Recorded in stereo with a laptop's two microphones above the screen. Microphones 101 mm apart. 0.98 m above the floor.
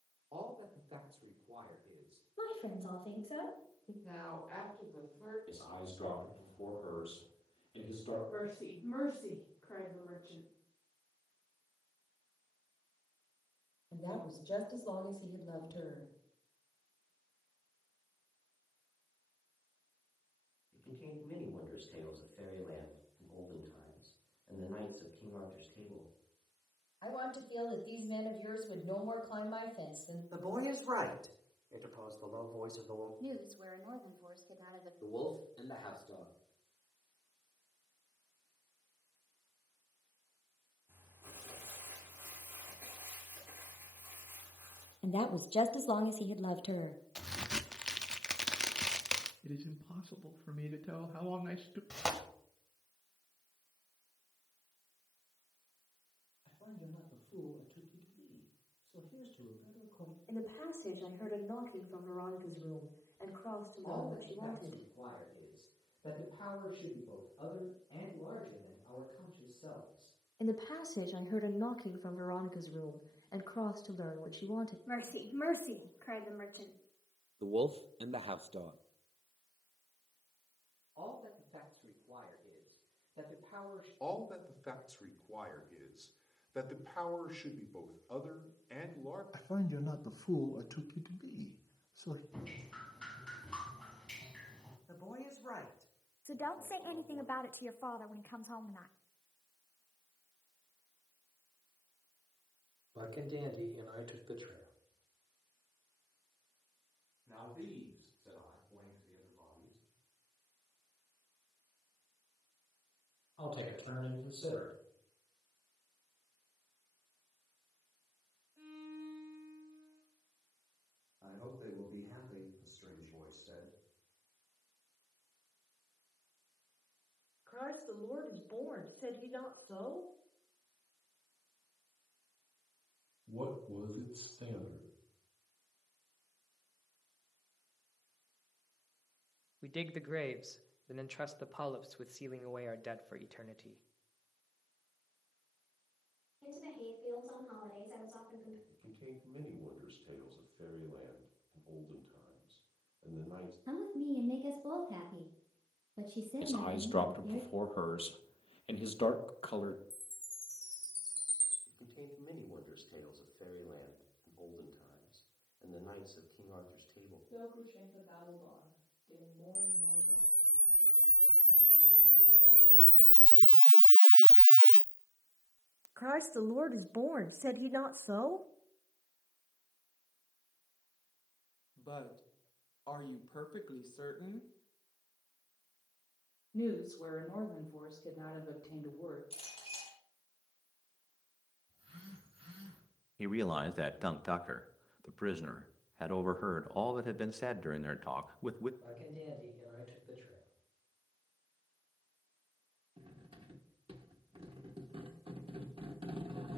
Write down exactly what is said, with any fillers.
All that the facts require is... My friends all think so. Now, after the third... His eyes dropped before hers, and his dark... Mercy, mercy, cried the merchant. And that was just as long as he had loved her. It contained many wondrous tales of fairyland from olden times, and the knights of King Arthur's table. I want to feel that these men of yours would no more climb my fence than... The boy is right, interposed the low voice of the wolf. News where a northern force get out of the... The wolf and the house dog. And that was just as long as he had loved her. It is impossible for me to tell how long I stood... I find you're not the fool I took you to be. So here's to Rebecca. In the passage, I heard a knocking from Veronica's room and crossed to all that she wanted. All that required is that the power should be both other and larger than our conscious selves. In the passage, I heard a knocking from Veronica's room and crossed to learn what she wanted. Mercy, mercy, cried the merchant. The wolf and the house dog. All that the facts require is that the power... Sh- All that the facts require is that the power should be both other and larger. I find you're not the fool I took you to be. So... The boy is right. So don't say anything about it to your father when he comes home tonight. Buck and Dandy and I took the trail. Now these, said I, pointing to the other bodies. I'll take a turn and consider. I hope they will be happy, the strange voice said. Christ the Lord is born, said he not so? What was its standard? We dig the graves, then entrust the polyps with sealing away our debt for eternity. Into the hayfields on holidays, I was often... It contained many wondrous tales of fairyland and olden times, and the nights... Come with me and make us both happy. But she said... His eyes dropped before hers, and his dark-colored... It contained many wondrous tales of fairyland and olden times, and the knights of King Arthur's table. Still Grushenka babbled on, getting more and more drunk. Christ the Lord is born, said he not so? But are you perfectly certain? News where a northern force could not have obtained a word. He realized that Dunk Ducker, the prisoner, had overheard all that had been said during their talk with Whip. Buck and Dandy and I took the trail.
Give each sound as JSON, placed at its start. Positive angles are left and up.
{"t": 0.3, "sound": "a man speaking", "side_deg": -80, "distance_m": 3.0}
{"t": 2.4, "sound": "a woman speaking", "side_deg": 70, "distance_m": 4.0}
{"t": 4.0, "sound": "a woman speaking", "side_deg": 10, "distance_m": 4.0}
{"t": 5.5, "sound": "a man speaking", "side_deg": 70, "distance_m": 7.5}
{"t": 8.3, "sound": "a woman speaking", "side_deg": 35, "distance_m": 2.5}
{"t": 13.9, "sound": "a woman speaking", "side_deg": 45, "distance_m": 4.0}
{"t": 20.7, "sound": "a man speaking", "side_deg": 20, "distance_m": 5.5}
{"t": 27.0, "sound": "a woman speaking", "side_deg": 60, "distance_m": 4.5}
{"t": 30.3, "sound": "a man speaking", "side_deg": -45, "distance_m": 2.5}
{"t": 33.2, "sound": "a woman speaking", "side_deg": -45, "distance_m": 2.0}
{"t": 35.0, "sound": "a man speaking", "side_deg": 45, "distance_m": 2.5}
{"t": 40.9, "sound": "crumpling", "side_deg": -20, "distance_m": 2.5}
{"t": 45.0, "sound": "a woman speaking", "side_deg": 70, "distance_m": 0.8}
{"t": 47.1, "sound": "a crack", "side_deg": 5, "distance_m": 0.6}
{"t": 49.4, "sound": "a man speaking", "side_deg": -10, "distance_m": 1.0}
{"t": 51.9, "sound": "tearing paper", "side_deg": 10, "distance_m": 1.1}
{"t": 56.5, "sound": "a man speaking", "side_deg": 85, "distance_m": 4.0}
{"t": 60.3, "sound": "a woman speaking", "side_deg": 25, "distance_m": 4.0}
{"t": 63.8, "sound": "a man speaking", "side_deg": 55, "distance_m": 4.5}
{"t": 70.4, "sound": "a woman speaking", "side_deg": 40, "distance_m": 1.0}
{"t": 74.9, "sound": "a woman speaking", "side_deg": 25, "distance_m": 2.5}
{"t": 77.4, "sound": "a man speaking", "side_deg": -70, "distance_m": 0.5}
{"t": 81.0, "sound": "a man speaking", "side_deg": -75, "distance_m": 8.0}
{"t": 84.0, "sound": "a man speaking", "side_deg": 5, "distance_m": 2.0}
{"t": 89.3, "sound": "a man speaking", "side_deg": 35, "distance_m": 0.8}
{"t": 92.3, "sound": "dripping", "side_deg": 10, "distance_m": 1.2}
{"t": 94.9, "sound": "a man speaking", "side_deg": 30, "distance_m": 1.6}
{"t": 96.2, "sound": "a woman speaking", "side_deg": 20, "distance_m": 1.0}
{"t": 103.0, "sound": "a man speaking", "side_deg": -55, "distance_m": 2.5}
{"t": 107.3, "sound": "a man speaking", "side_deg": -10, "distance_m": 5.0}
{"t": 113.4, "sound": "a man speaking", "side_deg": 65, "distance_m": 6.5}
{"t": 118.6, "sound": "a violin", "side_deg": -20, "distance_m": 6.0}
{"t": 121.2, "sound": "a man speaking", "side_deg": -35, "distance_m": 5.0}
{"t": 127.5, "sound": "a woman speaking", "side_deg": 15, "distance_m": 3.5}
{"t": 133.3, "sound": "a man speaking", "side_deg": -75, "distance_m": 5.5}
{"t": 139.6, "sound": "a man speaking", "side_deg": -5, "distance_m": 0.7}
{"t": 146.4, "sound": "a woman speaking", "side_deg": -10, "distance_m": 7.5}
{"t": 148.7, "sound": "a man speaking", "side_deg": -70, "distance_m": 4.5}
{"t": 153.7, "sound": "a woman speaking", "side_deg": -40, "distance_m": 1.3}
{"t": 156.4, "sound": "a man speaking", "side_deg": 70, "distance_m": 1.0}
{"t": 159.9, "sound": "a chime", "side_deg": -55, "distance_m": 5.5}
{"t": 161.7, "sound": "a man speaking", "side_deg": 45, "distance_m": 1.8}
{"t": 167.3, "sound": "a woman speaking", "side_deg": 45, "distance_m": 7.5}
{"t": 169.6, "sound": "a camera shutter", "side_deg": -25, "distance_m": 0.7}
{"t": 176.0, "sound": "a woman speaking", "side_deg": -25, "distance_m": 0.6}
{"t": 181.8, "sound": "a woman speaking", "side_deg": 45, "distance_m": 1.0}
{"t": 186.5, "sound": "a woman speaking", "side_deg": 40, "distance_m": 2.0}
{"t": 189.3, "sound": "a clink", "side_deg": 90, "distance_m": 5.0}
{"t": 191.7, "sound": "a phone buzzing", "side_deg": -75, "distance_m": 6.0}
{"t": 193.2, "sound": "a man speaking", "side_deg": 0, "distance_m": 0.7}
{"t": 198.8, "sound": "a man speaking", "side_deg": -10, "distance_m": 7.5}
{"t": 203.0, "sound": "cutlery clinking", "side_deg": -60, "distance_m": 1.5}